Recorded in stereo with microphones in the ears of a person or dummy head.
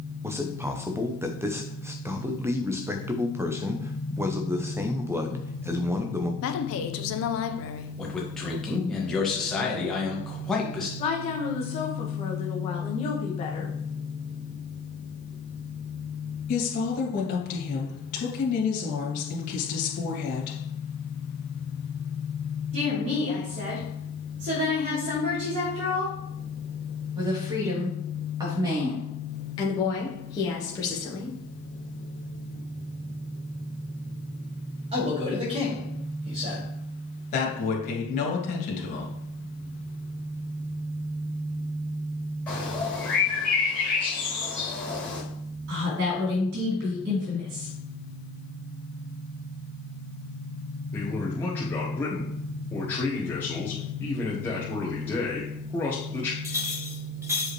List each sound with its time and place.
0.2 s a man speaking: 10° right (ahead or behind), 0.8 m
6.4 s a woman speaking: 75° left (ahead or behind), 1.0 m
8.0 s a man speaking: 5° left (ahead or behind), 1.7 m
11.0 s a woman speaking: 35° left (ahead or behind), 1.7 m
16.5 s a woman speaking: 50° left (ahead or behind), 2.5 m
22.7 s a woman speaking: 35° right (ahead or behind), 3.5 m
27.2 s a woman speaking: 20° right (ahead or behind), 3.5 m
29.6 s a woman speaking: 20° left (ahead or behind), 1.3 m
34.9 s a man speaking: 30° right (ahead or behind), 3.5 m
37.3 s a man speaking: 40° left (ahead or behind), 2.5 m
42.5 s a bird: 10° left (ahead or behind), 3.5 m
45.7 s a woman speaking: 65° right (ahead or behind), 3.5 m
50.9 s a man speaking: 10° left (ahead or behind), 1.2 m
56.4 s a clink: 10° right (ahead or behind), 2.5 m